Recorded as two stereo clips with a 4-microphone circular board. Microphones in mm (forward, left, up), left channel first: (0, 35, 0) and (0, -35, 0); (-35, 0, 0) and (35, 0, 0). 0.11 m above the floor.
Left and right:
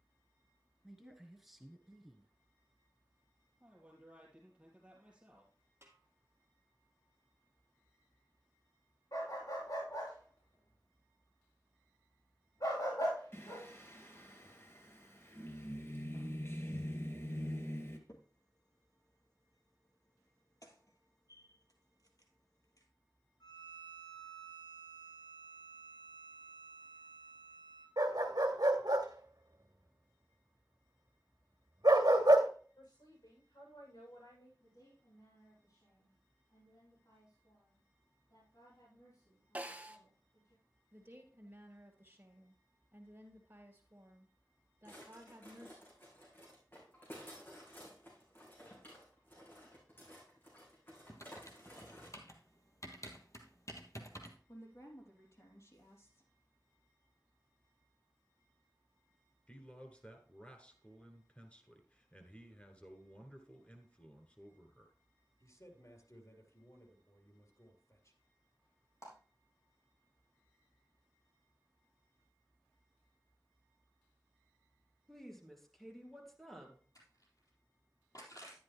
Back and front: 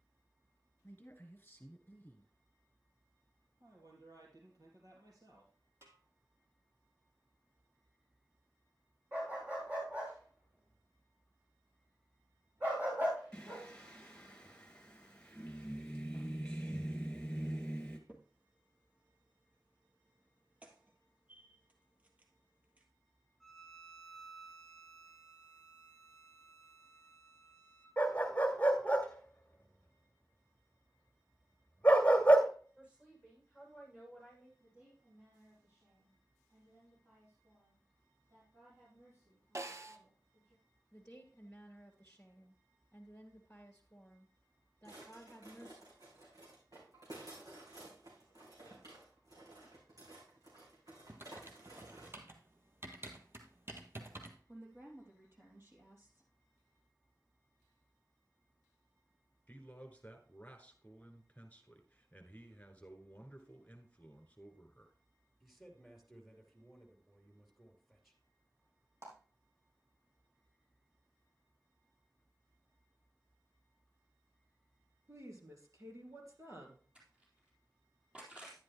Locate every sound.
0.8 s a man speaking: 170° right, 1.5 m
3.6 s a man speaking: 20° right, 2.5 m
5.8 s a snare drum: 40° right, 2 m
9.1 s a dog barking: 65° left, 5 m
13.3 s singing: 110° left, 1.9 m
18.1 s a crack: 70° left, 1.4 m
23.4 s a violin: 90° left, 6.5 m
28.0 s a dog barking: 105° right, 1.7 m
32.8 s a woman speaking: 80° left, 7.5 m
34.6 s a woman speaking: 60° left, 4.5 m
39.5 s a snare drum: 30° right, 0.8 m
40.9 s a woman speaking: 110° right, 1.8 m
44.9 s a drawer: 30° left, 3.5 m
51.1 s typing on a keyboard: 55° left, 1.2 m
54.5 s a woman speaking: 55° left, 3.5 m
59.5 s a man speaking: 140° left, 1.3 m
65.4 s a man speaking: 90° left, 2.5 m
69.0 s a clap: 50° left, 4.5 m
75.1 s a woman speaking: 5° left, 2.5 m
77.0 s crushing: 75° left, 4 m